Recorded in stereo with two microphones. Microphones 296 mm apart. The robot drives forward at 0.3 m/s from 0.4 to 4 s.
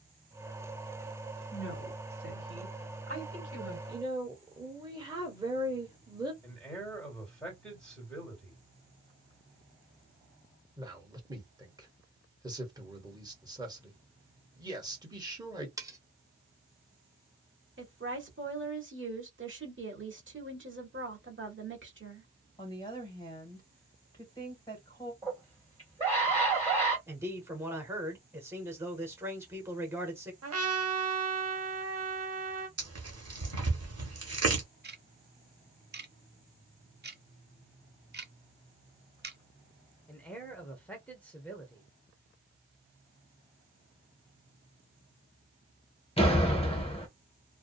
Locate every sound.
1.5 s a woman speaking: 45° right (ahead or behind), 2.0 m
3.9 s a woman speaking: 15° right (ahead or behind), 0.8 m
6.4 s a man speaking: 5° left (ahead or behind), 1.8 m
10.8 s a man speaking: 15° right (ahead or behind), 1.0 m
15.8 s cutlery clinking: 10° right (ahead or behind), 0.6 m
17.8 s a woman speaking: 40° right (ahead or behind), 1.1 m
22.6 s a woman speaking: 15° left (ahead or behind), 1.6 m
25.2 s a scream: 20° right (ahead or behind), 1.8 m
27.1 s a man speaking: 10° right (ahead or behind), 1.0 m
30.4 s a trumpet: 55° right (ahead or behind), 0.7 m
32.8 s tearing paper: 55° right (ahead or behind), 0.9 m
34.8 s ticking: 35° right (ahead or behind), 0.5 m
40.1 s a man speaking: 5° left (ahead or behind), 0.8 m
46.2 s a door slam: 20° left (ahead or behind), 0.9 m